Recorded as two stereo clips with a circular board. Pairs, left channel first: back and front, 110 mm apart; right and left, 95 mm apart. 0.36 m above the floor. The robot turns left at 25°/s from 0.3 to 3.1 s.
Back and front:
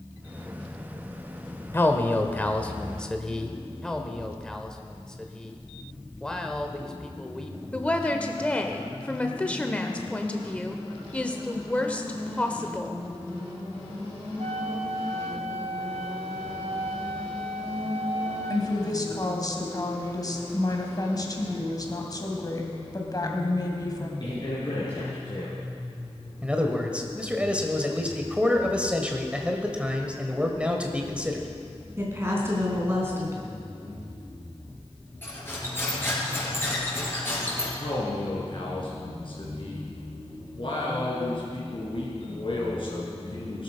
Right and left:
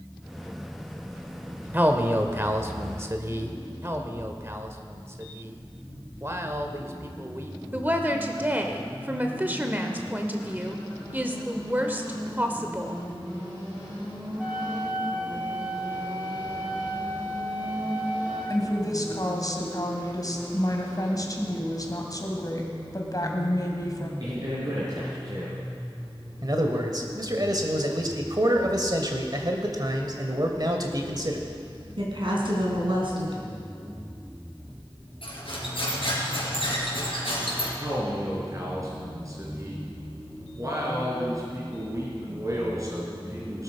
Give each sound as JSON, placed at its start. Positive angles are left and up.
{"t": 1.7, "sound": "a man speaking", "azimuth_deg": 135, "distance_m": 1.2}
{"t": 3.8, "sound": "a man speaking", "azimuth_deg": 100, "distance_m": 1.2}
{"t": 7.7, "sound": "a woman speaking", "azimuth_deg": 120, "distance_m": 0.9}
{"t": 14.4, "sound": "a flute", "azimuth_deg": 15, "distance_m": 1.5}
{"t": 18.5, "sound": "a woman speaking", "azimuth_deg": -130, "distance_m": 2.0}
{"t": 24.2, "sound": "a man speaking", "azimuth_deg": 130, "distance_m": 5.0}
{"t": 26.4, "sound": "a man speaking", "azimuth_deg": 75, "distance_m": 1.8}
{"t": 32.0, "sound": "a woman speaking", "azimuth_deg": 65, "distance_m": 4.0}
{"t": 35.2, "sound": "cutlery clinking", "azimuth_deg": -110, "distance_m": 4.0}
{"t": 37.8, "sound": "a man speaking", "azimuth_deg": 145, "distance_m": 4.0}